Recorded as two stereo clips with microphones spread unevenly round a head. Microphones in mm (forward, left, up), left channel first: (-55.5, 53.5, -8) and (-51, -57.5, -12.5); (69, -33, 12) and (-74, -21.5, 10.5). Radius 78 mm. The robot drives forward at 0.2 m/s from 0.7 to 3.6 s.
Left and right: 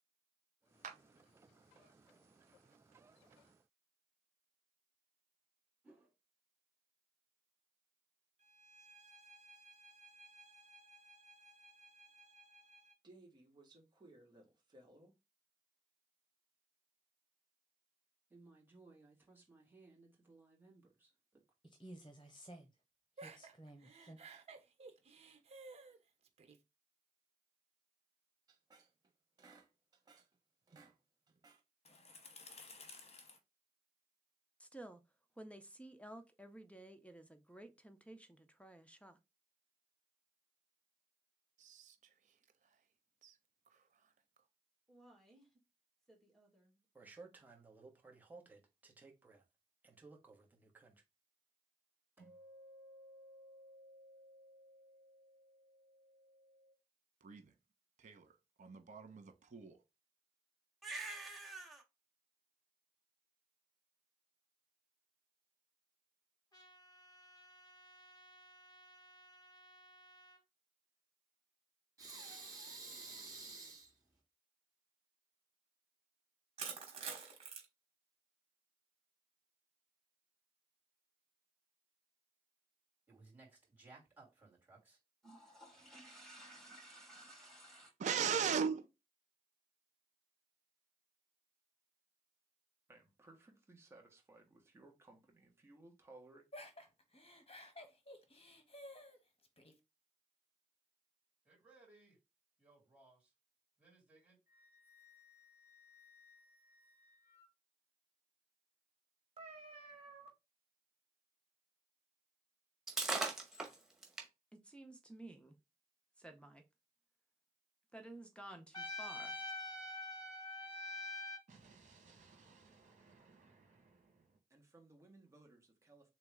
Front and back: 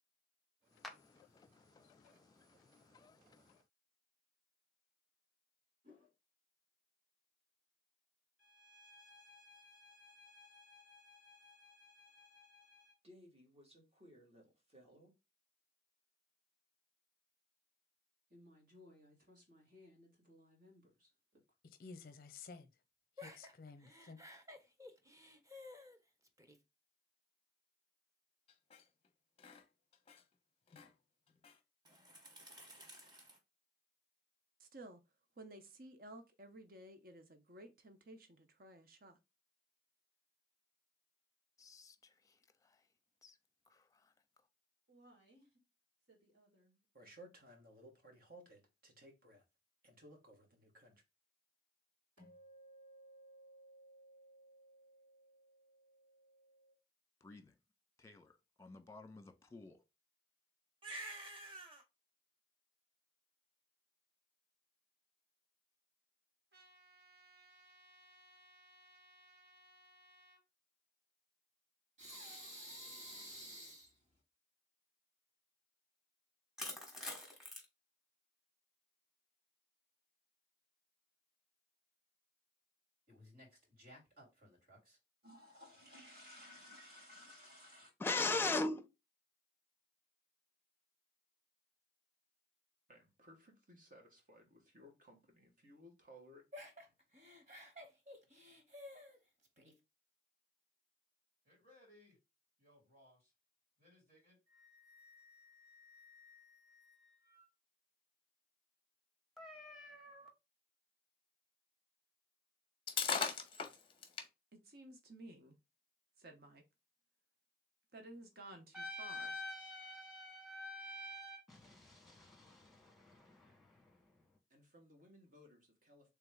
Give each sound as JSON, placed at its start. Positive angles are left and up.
{"t": 0.8, "sound": "a clap", "azimuth_deg": -95, "distance_m": 0.7}
{"t": 5.8, "sound": "a whoosh", "azimuth_deg": -165, "distance_m": 3.0}
{"t": 8.4, "sound": "a violin", "azimuth_deg": -95, "distance_m": 1.9}
{"t": 13.0, "sound": "a woman speaking", "azimuth_deg": -135, "distance_m": 1.8}
{"t": 18.3, "sound": "a woman speaking", "azimuth_deg": -160, "distance_m": 2.0}
{"t": 21.6, "sound": "a woman speaking", "azimuth_deg": 30, "distance_m": 0.6}
{"t": 23.2, "sound": "laughter", "azimuth_deg": -115, "distance_m": 1.0}
{"t": 28.5, "sound": "a squeak", "azimuth_deg": -35, "distance_m": 0.6}
{"t": 31.9, "sound": "a bird", "azimuth_deg": 110, "distance_m": 0.7}
{"t": 34.6, "sound": "a woman speaking", "azimuth_deg": 170, "distance_m": 0.5}
{"t": 41.6, "sound": "whispering", "azimuth_deg": -70, "distance_m": 0.6}
{"t": 44.9, "sound": "a woman speaking", "azimuth_deg": 180, "distance_m": 2.0}
{"t": 47.0, "sound": "a man speaking", "azimuth_deg": -160, "distance_m": 1.3}
{"t": 52.2, "sound": "a guitar", "azimuth_deg": -160, "distance_m": 3.0}
{"t": 57.2, "sound": "a man speaking", "azimuth_deg": -75, "distance_m": 0.9}
{"t": 60.8, "sound": "a baby crying", "azimuth_deg": 180, "distance_m": 1.0}
{"t": 66.5, "sound": "a trumpet", "azimuth_deg": 145, "distance_m": 1.2}
{"t": 72.0, "sound": "breathing", "azimuth_deg": -145, "distance_m": 2.5}
{"t": 76.6, "sound": "crushing", "azimuth_deg": -95, "distance_m": 1.4}
{"t": 83.1, "sound": "a man speaking", "azimuth_deg": -160, "distance_m": 3.0}
{"t": 85.2, "sound": "a toilet flushing", "azimuth_deg": 180, "distance_m": 3.0}
{"t": 88.0, "sound": "a scream", "azimuth_deg": -80, "distance_m": 0.5}
{"t": 92.9, "sound": "a man speaking", "azimuth_deg": -155, "distance_m": 1.6}
{"t": 96.5, "sound": "laughter", "azimuth_deg": 130, "distance_m": 0.8}
{"t": 101.5, "sound": "a man speaking", "azimuth_deg": -160, "distance_m": 3.0}
{"t": 104.5, "sound": "a flute", "azimuth_deg": -155, "distance_m": 2.0}
{"t": 109.4, "sound": "a cat meowing", "azimuth_deg": -100, "distance_m": 1.1}
{"t": 112.9, "sound": "breaking glass", "azimuth_deg": 0, "distance_m": 0.7}
{"t": 114.5, "sound": "a woman speaking", "azimuth_deg": 170, "distance_m": 0.7}
{"t": 118.7, "sound": "a trumpet", "azimuth_deg": 95, "distance_m": 1.0}
{"t": 121.5, "sound": "an explosion", "azimuth_deg": -95, "distance_m": 1.3}
{"t": 124.5, "sound": "a man speaking", "azimuth_deg": -150, "distance_m": 1.5}